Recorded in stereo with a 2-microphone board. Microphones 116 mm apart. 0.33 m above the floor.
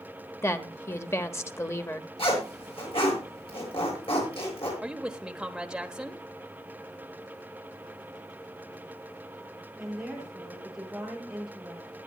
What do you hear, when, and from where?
0.4 s a woman speaking: 25° left (ahead or behind), 0.9 m
2.2 s a zipper: 55° left (ahead or behind), 7 m
4.8 s a woman speaking: 5° right (ahead or behind), 1.0 m
9.8 s a woman speaking: 5° right (ahead or behind), 7 m